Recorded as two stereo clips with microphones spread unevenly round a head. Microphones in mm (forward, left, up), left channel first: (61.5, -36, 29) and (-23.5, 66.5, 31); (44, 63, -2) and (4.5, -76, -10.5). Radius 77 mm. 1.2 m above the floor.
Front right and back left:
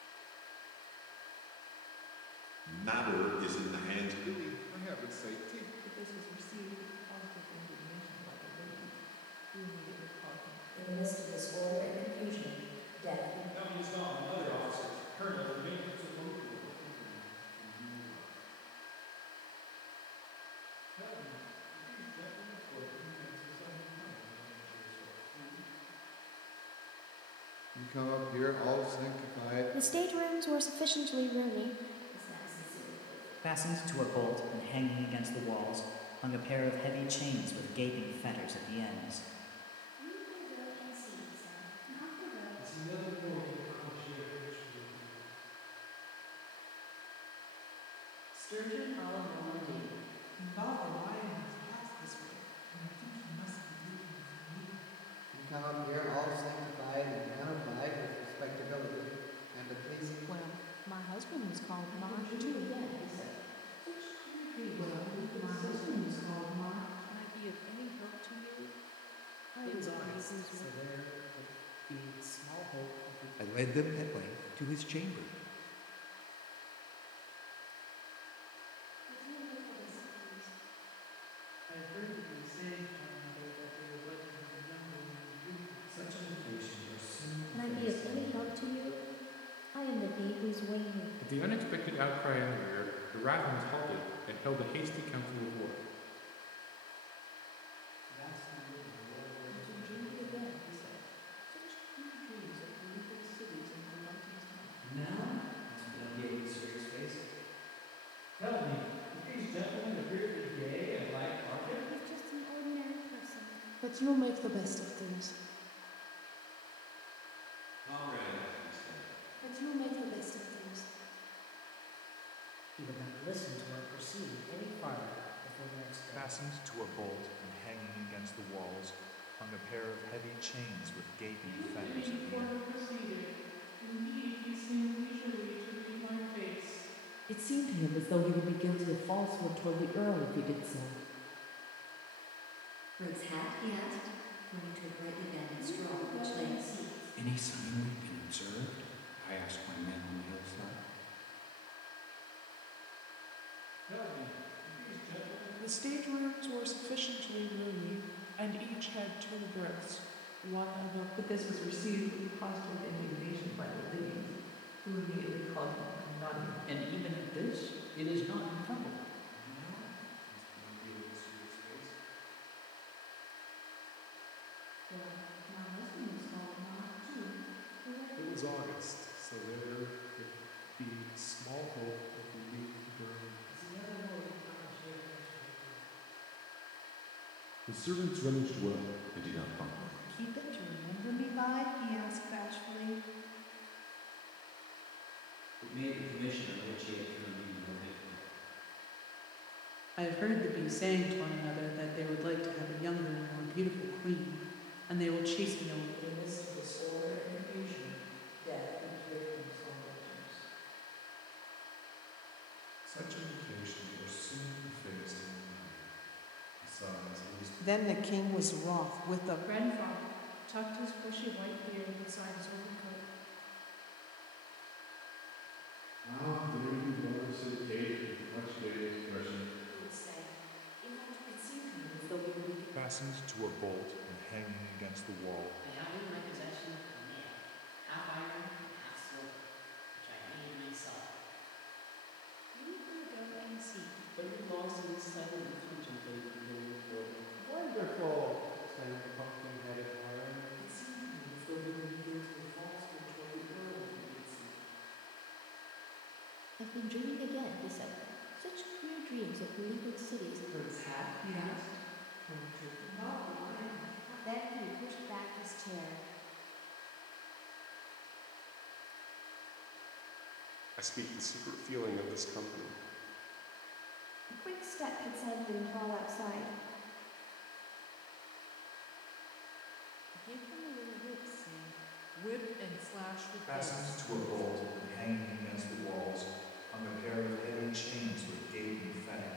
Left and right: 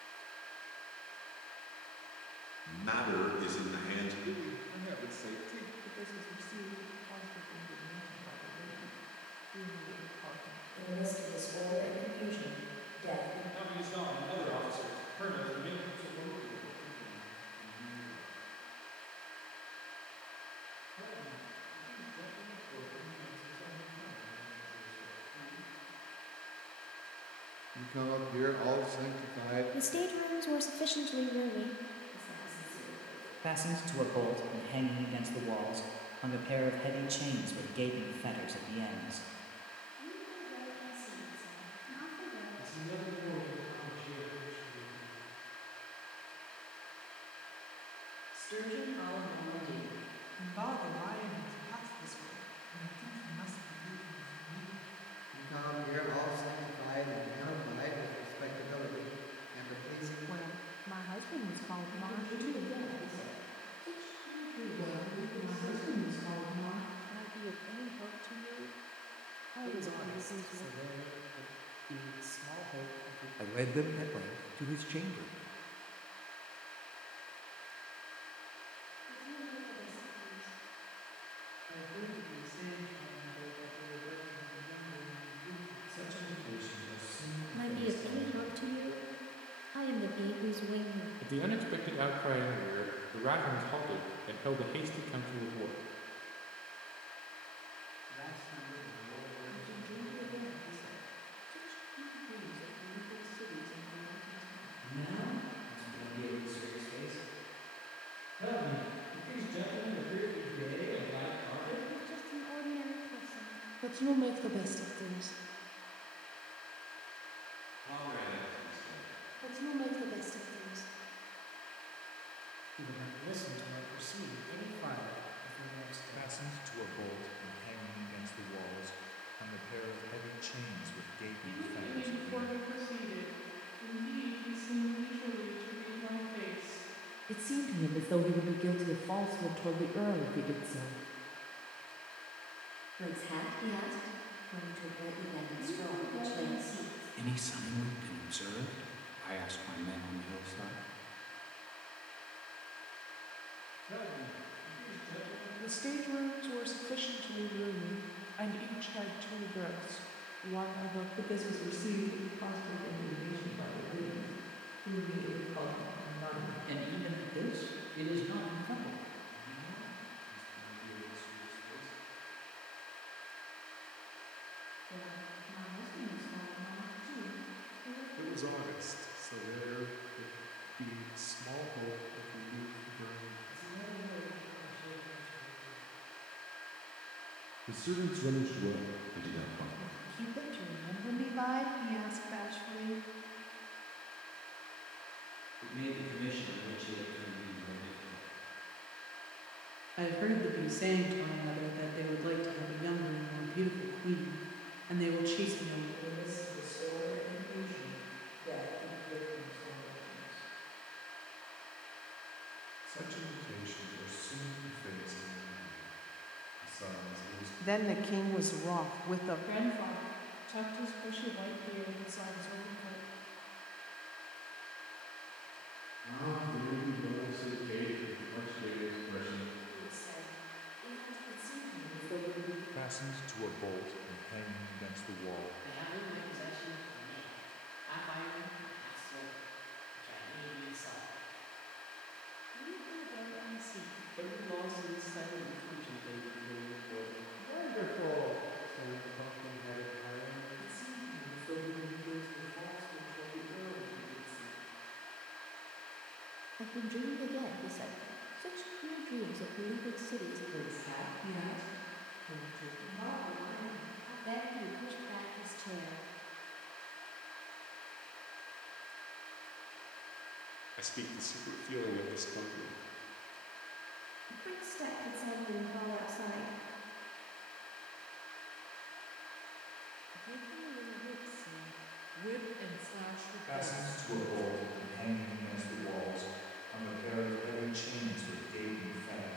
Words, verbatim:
Matter is in the hands of Dieu. Regarde, c'est peut-être aussi in the midst of this war and confusion, death. Now he is gone, another officer, colonel of the military support. You come up here all sanctified. The staterooms were sufficiently roomy. Fastened to a bolt and hanging against the walls hung a pair of heavy chains with gaping fetters at the ends. Sturgeon Hollow Melody. Bob the lion has passed this way, and I think he must be leaving for me. You come here all sanctified and countified with respectability and a pleasing. Well, my husband was called Mark too. Well, my husband was called Mark. Can I be of any help to you? I was honest, so there would be small hope. I led them that way to his chamber. I heard you say that they were working with the young such invitations are soon. Can I be of any help to you? I am the baby's wing. At the unexpected outcry in the rear, the Rathans halted and held a hasty council of war. Now, tell me, if these gentlemen appear to be gay and light-hearted? It's just an ordinary person. But we'll make the best of things. But we'll make the best of things. We will not listen to or perceive any fire if we want to stay. Fastened to a bolt and hanging against the walls hung a pair of heavy chains with gaping fetters. Indeed, he seemed usually to be no face. It seemed to him as though he would be guilty of falsehood toward the Earl if he did so. Whence hat, he asked, pointing to a great abandoned straw which lay in seats. Any sign we can observe? I asked my men on the hillside. The staterooms were sufficiently roomy, and each had two berths, one above. But this was received with positive indignation by the lady, who immediately called him anonymous. And even at this, it is not funny. It was August, so there would be small hope if we leave during. The servants relished well, but did not follow. You don't remember me, Vi? He asked bashfully. It made the commission of which he had come in more I heard them saying to one another that they would like to have a younger and more beautiful queen, and they will chasten them with the midst of the sword and confusion, death and different celebrations. Such invitations are soon faced in the Then the king was wroth with the grandfather, tucked his bushy white beard inside his overcoat. Now, really notice his gait with much greater expression. It said, it seemed to me as though you would be fastened to a bolt and hanging against the wall. I have in my possession a net, half iron, half silver, which I made myself. You can go and see. But you lost in this sudden contemplation of the wonderful! So the pumpkin headed iron. It seemed to me as though you would use the false which will be early you could see. I've been dreaming again, he said. Such queer dreams of beleaguered cities. What's that? He asked. No, then he pushed back his chair. I speak the secret feeling of this company. A quick step had suddenly called outside. Whip and slash the fastened to a bolt and hanging against the walls hung a pair of heavy chains with gaping fangs.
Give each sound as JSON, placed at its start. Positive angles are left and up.
{"t": 2.7, "sound": "a man speaking", "azimuth_deg": 100, "distance_m": 1.2}
{"t": 4.2, "sound": "a man speaking", "azimuth_deg": -145, "distance_m": 1.1}
{"t": 5.8, "sound": "a woman speaking", "azimuth_deg": 180, "distance_m": 1.0}
{"t": 10.8, "sound": "a woman speaking", "azimuth_deg": 65, "distance_m": 3.0}
{"t": 13.5, "sound": "a man speaking", "azimuth_deg": 165, "distance_m": 1.8}
{"t": 15.8, "sound": "a man speaking", "azimuth_deg": 110, "distance_m": 1.3}
{"t": 21.0, "sound": "a man speaking", "azimuth_deg": 140, "distance_m": 3.0}
{"t": 22.7, "sound": "a man speaking", "azimuth_deg": 30, "distance_m": 2.5}
{"t": 27.8, "sound": "a man speaking", "azimuth_deg": -75, "distance_m": 0.8}
{"t": 29.7, "sound": "a woman speaking", "azimuth_deg": 100, "distance_m": 0.5}
{"t": 32.1, "sound": "a woman speaking", "azimuth_deg": 125, "distance_m": 2.5}
{"t": 33.4, "sound": "a man speaking", "azimuth_deg": -65, "distance_m": 0.9}
{"t": 40.0, "sound": "a woman speaking", "azimuth_deg": 160, "distance_m": 3.0}
{"t": 42.6, "sound": "a man speaking", "azimuth_deg": 105, "distance_m": 3.0}
{"t": 48.3, "sound": "a woman speaking", "azimuth_deg": 75, "distance_m": 3.5}
{"t": 50.4, "sound": "a woman speaking", "azimuth_deg": -20, "distance_m": 2.0}
{"t": 55.3, "sound": "a man speaking", "azimuth_deg": 75, "distance_m": 1.3}
{"t": 60.3, "sound": "a woman speaking", "azimuth_deg": -5, "distance_m": 0.7}
{"t": 61.9, "sound": "a woman speaking", "azimuth_deg": 25, "distance_m": 1.8}
{"t": 64.8, "sound": "a woman speaking", "azimuth_deg": 140, "distance_m": 1.7}
{"t": 67.1, "sound": "a woman speaking", "azimuth_deg": -35, "distance_m": 0.6}
{"t": 69.7, "sound": "a man speaking", "azimuth_deg": -65, "distance_m": 1.0}
{"t": 73.4, "sound": "a man speaking", "azimuth_deg": -30, "distance_m": 0.5}
{"t": 79.1, "sound": "a woman speaking", "azimuth_deg": 15, "distance_m": 3.5}
{"t": 81.7, "sound": "a woman speaking", "azimuth_deg": -165, "distance_m": 3.5}
{"t": 85.9, "sound": "a man speaking", "azimuth_deg": 20, "distance_m": 2.0}
{"t": 87.5, "sound": "a woman speaking", "azimuth_deg": -120, "distance_m": 0.9}
{"t": 91.2, "sound": "a man speaking", "azimuth_deg": -55, "distance_m": 0.8}
{"t": 98.1, "sound": "a man speaking", "azimuth_deg": -25, "distance_m": 1.9}
{"t": 99.5, "sound": "a woman speaking", "azimuth_deg": -140, "distance_m": 1.4}
{"t": 104.8, "sound": "a man speaking", "azimuth_deg": 130, "distance_m": 3.5}
{"t": 108.4, "sound": "a man speaking", "azimuth_deg": -165, "distance_m": 3.5}
{"t": 111.9, "sound": "a woman speaking", "azimuth_deg": 160, "distance_m": 0.6}
{"t": 113.8, "sound": "a woman speaking", "azimuth_deg": -165, "distance_m": 0.6}
{"t": 117.8, "sound": "a man speaking", "azimuth_deg": 125, "distance_m": 3.5}
{"t": 119.4, "sound": "a woman speaking", "azimuth_deg": -35, "distance_m": 1.3}
{"t": 122.8, "sound": "a man speaking", "azimuth_deg": -125, "distance_m": 1.3}
{"t": 126.2, "sound": "a man speaking", "azimuth_deg": 45, "distance_m": 0.8}
{"t": 131.4, "sound": "a woman speaking", "azimuth_deg": 165, "distance_m": 1.6}
{"t": 137.3, "sound": "a woman speaking", "azimuth_deg": -15, "distance_m": 0.7}
{"t": 143.0, "sound": "a woman speaking", "azimuth_deg": 145, "distance_m": 1.9}
{"t": 145.6, "sound": "a woman speaking", "azimuth_deg": -15, "distance_m": 2.5}
{"t": 147.2, "sound": "a man speaking", "azimuth_deg": -15, "distance_m": 1.1}
{"t": 153.9, "sound": "a man speaking", "azimuth_deg": 140, "distance_m": 2.5}
{"t": 155.6, "sound": "a woman speaking", "azimuth_deg": 155, "distance_m": 0.8}
{"t": 161.2, "sound": "a woman speaking", "azimuth_deg": 30, "distance_m": 1.7}
{"t": 166.7, "sound": "a man speaking", "azimuth_deg": -145, "distance_m": 1.4}
{"t": 169.3, "sound": "a man speaking", "azimuth_deg": 60, "distance_m": 2.0}
{"t": 174.9, "sound": "a woman speaking", "azimuth_deg": 165, "distance_m": 2.0}
{"t": 178.2, "sound": "a man speaking", "azimuth_deg": -90, "distance_m": 0.9}
{"t": 183.5, "sound": "a man speaking", "azimuth_deg": -130, "distance_m": 1.9}
{"t": 187.7, "sound": "a man speaking", "azimuth_deg": -145, "distance_m": 0.7}
{"t": 189.8, "sound": "a woman speaking", "azimuth_deg": -20, "distance_m": 1.2}
{"t": 195.6, "sound": "a man speaking", "azimuth_deg": 155, "distance_m": 3.5}
{"t": 200.0, "sound": "a woman speaking", "azimuth_deg": -140, "distance_m": 1.2}
{"t": 205.9, "sound": "a woman speaking", "azimuth_deg": 30, "distance_m": 3.5}
{"t": 212.9, "sound": "a man speaking", "azimuth_deg": 150, "distance_m": 2.0}
{"t": 217.6, "sound": "a woman speaking", "azimuth_deg": -10, "distance_m": 0.6}
{"t": 219.5, "sound": "a woman speaking", "azimuth_deg": 130, "distance_m": 1.2}
{"t": 226.0, "sound": "a man speaking", "azimuth_deg": 105, "distance_m": 2.0}
{"t": 229.7, "sound": "a woman speaking", "azimuth_deg": 35, "distance_m": 3.0}
{"t": 231.3, "sound": "a woman speaking", "azimuth_deg": 40, "distance_m": 3.5}
{"t": 232.8, "sound": "a man speaking", "azimuth_deg": 125, "distance_m": 0.5}
{"t": 235.6, "sound": "a man speaking", "azimuth_deg": 140, "distance_m": 2.0}
{"t": 242.5, "sound": "a woman speaking", "azimuth_deg": 150, "distance_m": 1.1}
{"t": 244.2, "sound": "a woman speaking", "azimuth_deg": -5, "distance_m": 2.0}
{"t": 247.4, "sound": "a man speaking", "azimuth_deg": 90, "distance_m": 0.9}
{"t": 250.6, "sound": "a woman speaking", "azimuth_deg": 170, "distance_m": 2.5}
{"t": 256.6, "sound": "a woman speaking", "azimuth_deg": 180, "distance_m": 0.9}
{"t": 260.5, "sound": "a woman speaking", "azimuth_deg": 120, "distance_m": 1.6}
{"t": 262.8, "sound": "a woman speaking", "azimuth_deg": -170, "distance_m": 3.0}
{"t": 264.2, "sound": "a woman speaking", "azimuth_deg": -160, "distance_m": 1.2}
{"t": 270.8, "sound": "a man speaking", "azimuth_deg": 70, "distance_m": 0.8}
{"t": 274.3, "sound": "a woman speaking", "azimuth_deg": -140, "distance_m": 1.6}
{"t": 280.1, "sound": "a woman speaking", "azimuth_deg": -140, "distance_m": 0.6}
{"t": 283.5, "sound": "a man speaking", "azimuth_deg": 35, "distance_m": 3.0}